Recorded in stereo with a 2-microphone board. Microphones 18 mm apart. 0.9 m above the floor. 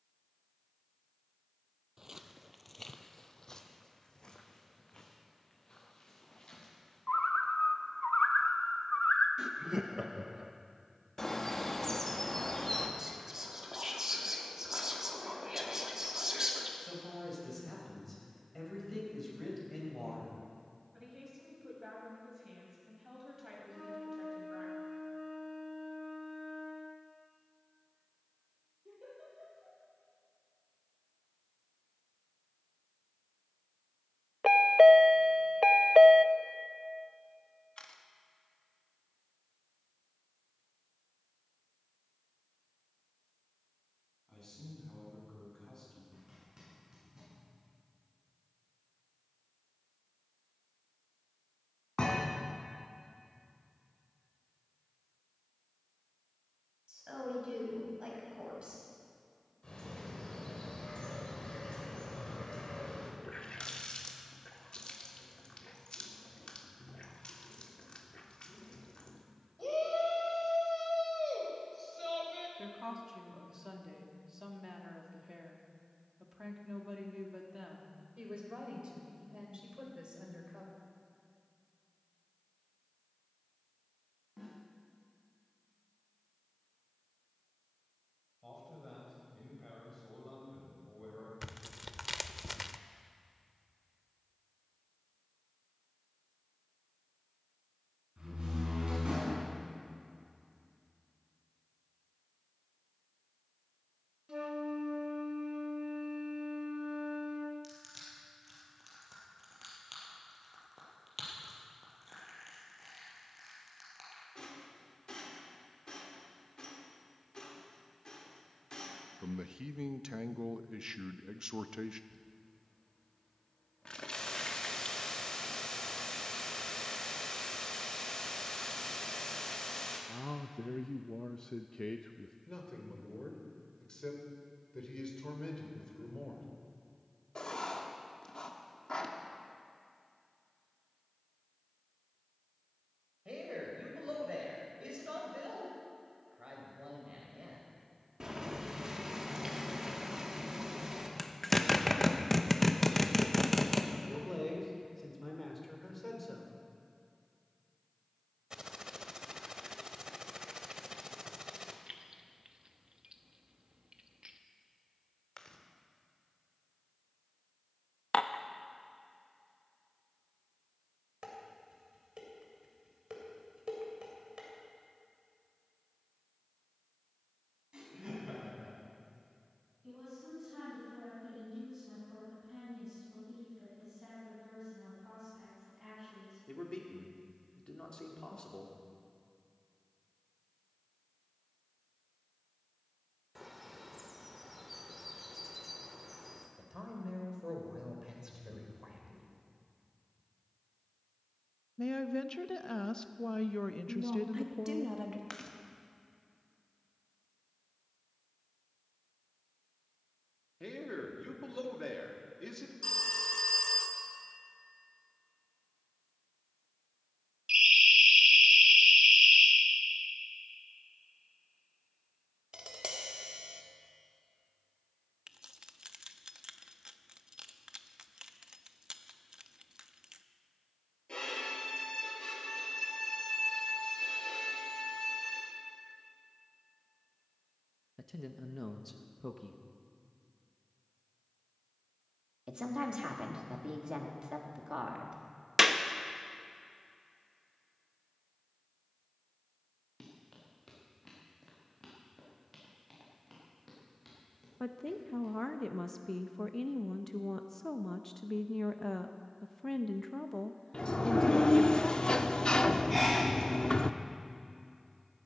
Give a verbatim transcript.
So far as this happens, everything is writ in water. But he hastily put back one of his hands and held her tight within his protecting grasp. I soon, however, grew accustomed. So we do like chords. Their costume of the Sunday, some manner of the fair, a prank nobody knew but them. She was writing to me, and she put this under cover. After that, in Paris or London or wherever. From the heaving tangle issued exhortation. Ah, there you are, said Kate, with nothing, my lord, except that he is tormented with remorse. Here, you below there, is it on Bill? cried the blind man again. No blaze, since my master has said so. It was some time before I could induce my four companions to believe that this sad reverse in our prospects had actually. They were beaten. It did not seem possible. The time there for a while passed very quietly. May I venture to ask why you're interested no, in the I quarrel? I do not under... Here, you below there, is it... Attendant unknowns, Pokey. It sometimes happened that the examiner accepted the card. But think how hard it must be for anyone to want so much to be near a, a friend in trouble, and to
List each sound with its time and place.
2.0 s footsteps: 35° right (ahead or behind), 1.1 m; by 7.0 s 55° left (ahead or behind), 5 m
7.1 s a bird: 80° left, 1.0 m
9.4 s laughter: 35° right (ahead or behind), 0.7 m
11.2 s a bird: 30° left (ahead or behind), 1.6 m
13.0 s whispering: 30° right (ahead or behind), 2.5 m
16.8 s a man speaking: 10° left (ahead or behind), 6 m
20.9 s a woman speaking: 25° right (ahead or behind), 5 m
23.7 s a flute: 10° right (ahead or behind), 6.5 m
28.9 s a giggle: 60° right (ahead or behind), 8 m
34.4 s a chime: 25° right (ahead or behind), 0.5 m
37.8 s a camera shutter: 70° left (ahead or behind), 1.2 m
44.3 s a man speaking: 35° left (ahead or behind), 8 m
46.1 s a zipper: 35° right (ahead or behind), 8 m
52.0 s a thud: 70° left (ahead or behind), 3.5 m
56.9 s a woman speaking: 80° right, 5.5 m
59.6 s a bird: 70° left (ahead or behind), 3.5 m
63.2 s a running tap: 75° left (ahead or behind), 1.6 m
69.6 s a shout: 10° left (ahead or behind), 3.5 m
72.6 s a woman speaking: 30° right (ahead or behind), 2 m
78.2 s a woman speaking: 85° right, 3.5 m
84.4 s a snare drum: 10° right (ahead or behind), 7 m
88.4 s a man speaking: 15° left (ahead or behind), 4.5 m
91.4 s tearing paper: 10° right (ahead or behind), 0.6 m
98.2 s a door slam: 75° right (ahead or behind), 8 m
104.3 s a flute: 60° right (ahead or behind), 1.2 m
107.6 s crushing: 5° right (ahead or behind), 4 m
114.3 s a rattle: 45° left (ahead or behind), 3 m
119.2 s a man speaking: 40° right (ahead or behind), 0.6 m
122.1 s crumpling: 75° left (ahead or behind), 1.3 m
124.1 s a hiss: 50° left (ahead or behind), 2.5 m
130.1 s a man speaking: 45° left (ahead or behind), 0.5 m
132.5 s a man speaking: 55° left (ahead or behind), 3 m
137.3 s writing: 55° left (ahead or behind), 1.4 m
143.2 s a man speaking: 80° right, 4.5 m
148.2 s boiling: 45° right (ahead or behind), 2 m
151.2 s a zipper: 15° left (ahead or behind), 0.9 m
153.9 s a man speaking: 15° left (ahead or behind), 3 m
158.5 s typing on a keyboard: 50° right (ahead or behind), 1.1 m
161.9 s keys jangling: 65° right (ahead or behind), 0.8 m
165.4 s chewing: 60° left (ahead or behind), 1.4 m
168.1 s dishes clattering: 70° left (ahead or behind), 0.7 m
171.2 s dishes clattering: 85° right, 3 m
177.7 s laughter: 70° right (ahead or behind), 6 m
179.8 s a woman speaking: 20° right (ahead or behind), 6 m
186.5 s a man speaking: 60° left (ahead or behind), 2.5 m
193.3 s a bird: 10° right (ahead or behind), 1.4 m
196.6 s a man speaking: 45° right (ahead or behind), 3 m
201.8 s a woman speaking: 45° left (ahead or behind), 0.7 m
203.9 s a woman speaking: 40° right (ahead or behind), 1.4 m
205.3 s chewing: 40° left (ahead or behind), 1.3 m
210.6 s a man speaking: 20° left (ahead or behind), 1.6 m
212.8 s a phone ringing: 60° left (ahead or behind), 1.3 m
217.5 s a siren: 80° right, 5.5 m; by 219.5 s 55° right (ahead or behind), 5.5 m
222.5 s tapping: 80° right, 1.5 m
225.3 s keys jangling: 50° right (ahead or behind), 0.7 m
231.1 s a violin: 75° left (ahead or behind), 6.5 m
238.0 s a man speaking: 10° left (ahead or behind), 0.9 m
242.5 s a woman speaking: 65° right (ahead or behind), 1.9 m
245.6 s a clap: 20° right (ahead or behind), 0.9 m
250.0 s running footsteps: 30° left (ahead or behind), 4.5 m; by 255.4 s centre (ahead or behind), 7.5 m
254.6 s a woman speaking: 25° left (ahead or behind), 0.6 m
260.7 s a sliding door: 60° left (ahead or behind), 0.6 m
262.9 s a sneeze: 10° left (ahead or behind), 3 m